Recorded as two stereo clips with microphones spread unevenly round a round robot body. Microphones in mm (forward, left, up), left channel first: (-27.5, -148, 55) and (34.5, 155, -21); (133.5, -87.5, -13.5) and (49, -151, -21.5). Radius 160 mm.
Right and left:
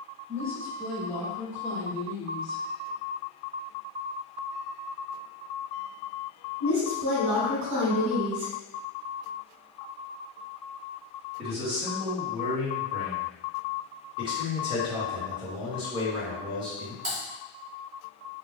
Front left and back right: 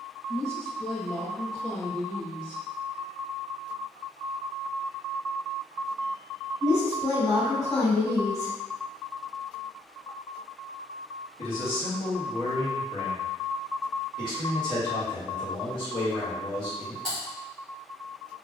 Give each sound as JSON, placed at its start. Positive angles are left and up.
{"t": 0.3, "sound": "a woman speaking", "azimuth_deg": 135, "distance_m": 1.1}
{"t": 6.6, "sound": "a woman speaking", "azimuth_deg": 120, "distance_m": 2.0}
{"t": 11.4, "sound": "a man speaking", "azimuth_deg": 25, "distance_m": 1.3}
{"t": 14.2, "sound": "a man speaking", "azimuth_deg": 35, "distance_m": 1.3}
{"t": 17.0, "sound": "typing on a keyboard", "azimuth_deg": 125, "distance_m": 1.1}